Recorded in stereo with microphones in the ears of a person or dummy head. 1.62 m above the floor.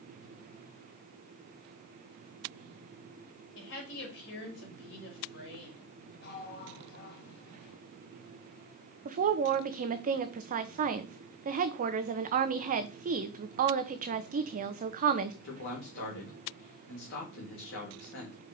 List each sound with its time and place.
3.5 s a woman speaking: 70° left (ahead or behind), 3 m
6.2 s a sliding door: 60° left (ahead or behind), 3.5 m
9.1 s a woman speaking: 40° right (ahead or behind), 0.8 m
15.4 s a man speaking: 60° left (ahead or behind), 2.5 m